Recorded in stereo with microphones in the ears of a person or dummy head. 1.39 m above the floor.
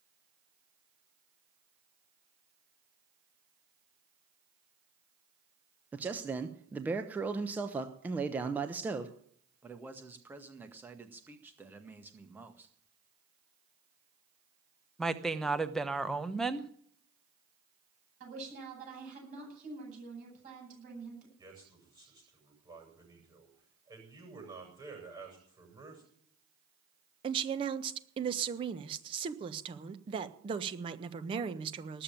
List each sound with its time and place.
5.9 s a man speaking: 5° right (ahead or behind), 1.0 m
9.6 s a man speaking: 15° right (ahead or behind), 1.7 m
15.0 s a woman speaking: centre (ahead or behind), 1.0 m
18.2 s a woman speaking: 40° right (ahead or behind), 9.5 m
21.4 s a man speaking: 25° right (ahead or behind), 8 m
27.2 s a woman speaking: 25° right (ahead or behind), 1.2 m